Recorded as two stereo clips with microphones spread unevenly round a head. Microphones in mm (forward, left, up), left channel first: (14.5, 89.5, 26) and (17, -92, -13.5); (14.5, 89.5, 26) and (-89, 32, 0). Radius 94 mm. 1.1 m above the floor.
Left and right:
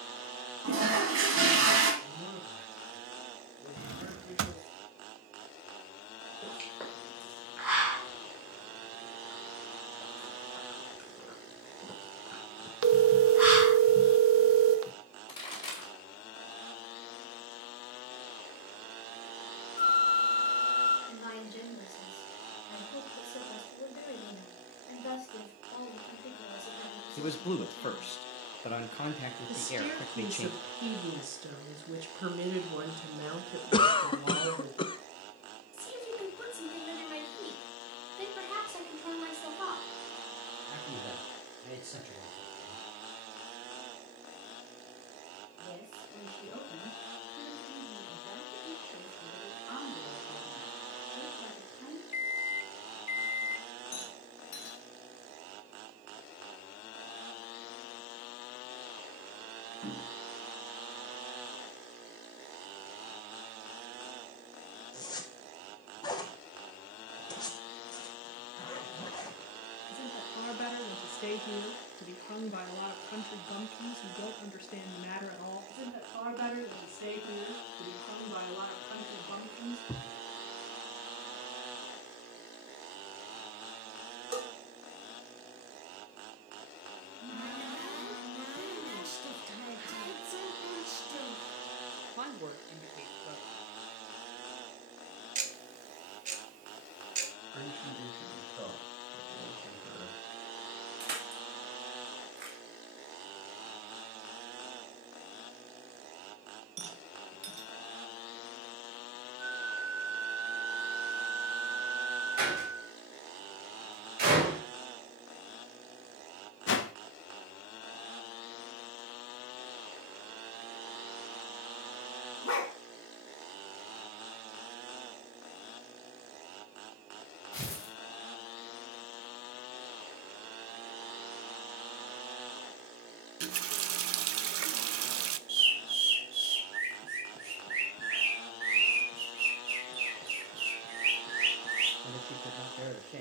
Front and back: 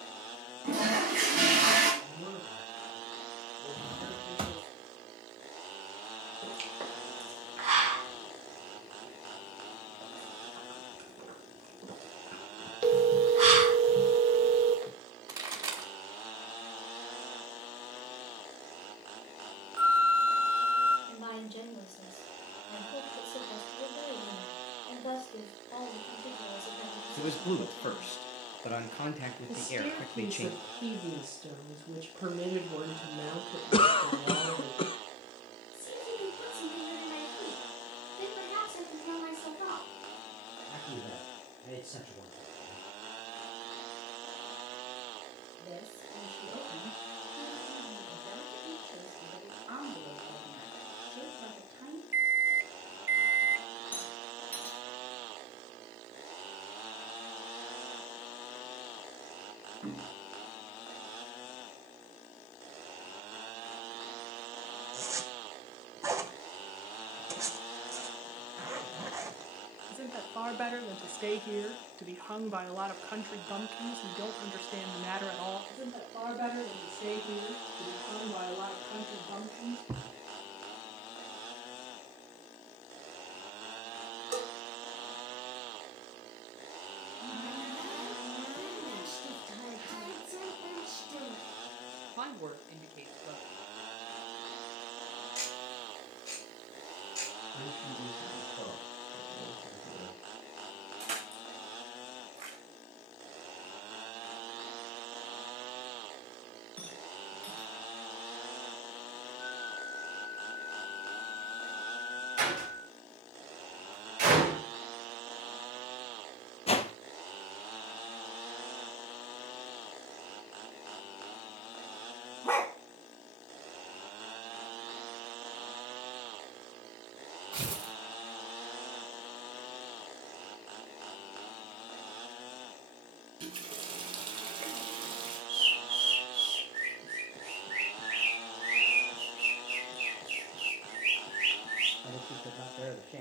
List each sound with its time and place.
0.6 s a toilet flushing: 110° right, 2.5 m
2.0 s a man speaking: 125° right, 6.5 m
3.8 s a drawer: 85° right, 0.6 m
6.4 s a pop: 175° right, 3 m
12.8 s a phone ringing: 95° right, 0.9 m
15.3 s a pop: 160° left, 4 m
19.8 s a flute: 145° left, 1.5 m
21.1 s a woman speaking: 60° left, 4 m
27.2 s a man speaking: 35° left, 1.0 m
29.5 s a woman speaking: 95° right, 1.7 m
33.7 s a cough: 30° left, 0.6 m
35.7 s a woman speaking: 5° right, 5.5 m
40.7 s a man speaking: 35° right, 3.5 m
45.6 s a woman speaking: 175° left, 4 m
52.1 s a microwave: 150° left, 0.6 m
53.9 s a rattle: 100° left, 3 m
59.8 s knocking: 120° right, 6 m
64.9 s a zipper: 165° left, 1.1 m
69.9 s a woman speaking: 140° left, 1.6 m
75.7 s a woman speaking: 95° right, 2 m
79.9 s a thud: 145° left, 0.7 m
84.3 s a bell: 145° right, 2 m
87.0 s a cupboard door: 100° right, 1.5 m
92.2 s a woman speaking: 135° right, 1.4 m
95.3 s ticking: 40° right, 1.5 m
97.5 s a man speaking: 10° right, 6 m
101.0 s crushing: 115° right, 2.5 m
106.8 s a rattle: 60° right, 1.1 m
109.4 s a flute: 50° right, 0.6 m
112.4 s a door slam: 130° right, 4 m
116.7 s a whoosh: 65° left, 0.8 m
122.4 s a dog barking: 95° left, 1.4 m
127.5 s tearing paper: 165° left, 3.5 m
133.4 s a running tap: 80° right, 0.5 m
135.5 s a bird: 90° right, 2.5 m
142.0 s a man speaking: 85° right, 0.8 m